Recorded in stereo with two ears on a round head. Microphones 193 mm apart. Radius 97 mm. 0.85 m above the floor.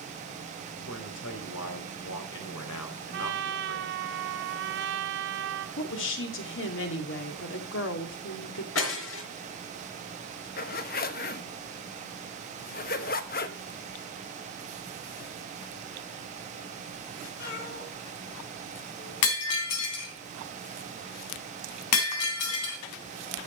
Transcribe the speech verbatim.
We're going to tell you why walk anywhere now and not be afraid. What was she to him anyway, but a girl with whom he could...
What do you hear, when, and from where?
0.7 s a man speaking: 80° left, 3.5 m
3.1 s a trumpet: 55° right (ahead or behind), 1.4 m
5.8 s a woman speaking: 60° left (ahead or behind), 2.5 m
8.8 s breaking glass: 65° left (ahead or behind), 4 m
10.6 s a zipper: 45° left (ahead or behind), 1.1 m
17.4 s a cat meowing: 45° left (ahead or behind), 4 m
19.2 s breaking glass: 80° left, 3.5 m